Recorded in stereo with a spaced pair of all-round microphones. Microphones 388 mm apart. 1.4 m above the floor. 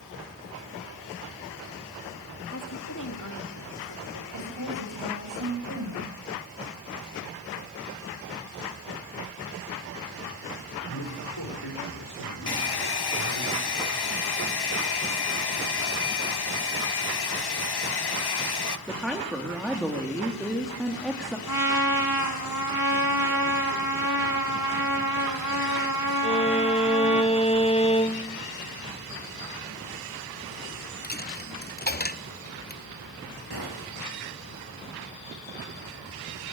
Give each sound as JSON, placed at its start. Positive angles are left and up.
{"t": 2.5, "sound": "a woman speaking", "side_deg": 40, "distance_m": 2.5}
{"t": 4.3, "sound": "a woman speaking", "side_deg": -75, "distance_m": 6.5}
{"t": 10.9, "sound": "a man speaking", "side_deg": 65, "distance_m": 6.0}
{"t": 12.5, "sound": "a hair dryer", "side_deg": 75, "distance_m": 0.6}
{"t": 18.9, "sound": "a woman speaking", "side_deg": 0, "distance_m": 2.5}
{"t": 21.5, "sound": "a trumpet", "side_deg": -60, "distance_m": 3.0}
{"t": 26.2, "sound": "a violin", "side_deg": 15, "distance_m": 0.9}
{"t": 31.0, "sound": "a dropped coin", "side_deg": 25, "distance_m": 0.7}
{"t": 33.5, "sound": "a gunshot", "side_deg": -75, "distance_m": 5.0}